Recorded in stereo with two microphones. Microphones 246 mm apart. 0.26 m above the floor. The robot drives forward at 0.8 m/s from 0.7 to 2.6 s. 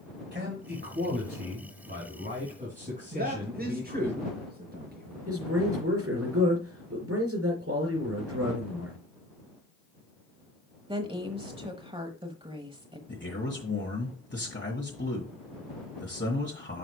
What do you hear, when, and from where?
0.3 s a man speaking: 45° right (ahead or behind), 2 m; by 4.1 s 35° right (ahead or behind), 2.5 m
3.1 s a man speaking: 40° right (ahead or behind), 5 m
5.3 s a man speaking: 70° right (ahead or behind), 4 m
10.9 s a woman speaking: 20° right (ahead or behind), 1.0 m
13.1 s a man speaking: 45° left (ahead or behind), 1.5 m